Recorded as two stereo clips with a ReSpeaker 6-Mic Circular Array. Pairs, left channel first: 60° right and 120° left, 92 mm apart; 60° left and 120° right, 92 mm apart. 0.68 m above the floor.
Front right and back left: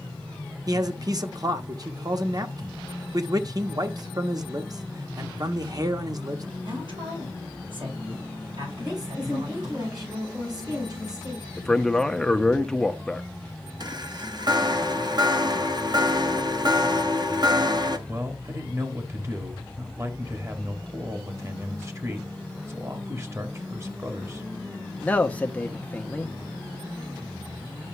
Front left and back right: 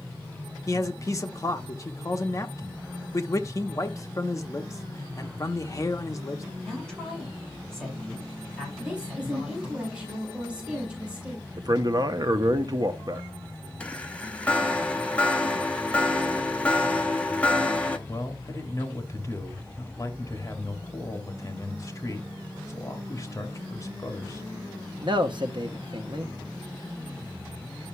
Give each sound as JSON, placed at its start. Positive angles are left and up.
{"t": 0.7, "sound": "a man speaking", "azimuth_deg": 100, "distance_m": 0.8}
{"t": 6.6, "sound": "a woman speaking", "azimuth_deg": 145, "distance_m": 6.5}
{"t": 8.8, "sound": "a woman speaking", "azimuth_deg": 165, "distance_m": 4.5}
{"t": 11.6, "sound": "a man speaking", "azimuth_deg": -140, "distance_m": 0.7}
{"t": 13.8, "sound": "a chime", "azimuth_deg": 135, "distance_m": 0.8}
{"t": 18.1, "sound": "a man speaking", "azimuth_deg": 85, "distance_m": 1.2}
{"t": 25.0, "sound": "a man speaking", "azimuth_deg": -130, "distance_m": 0.8}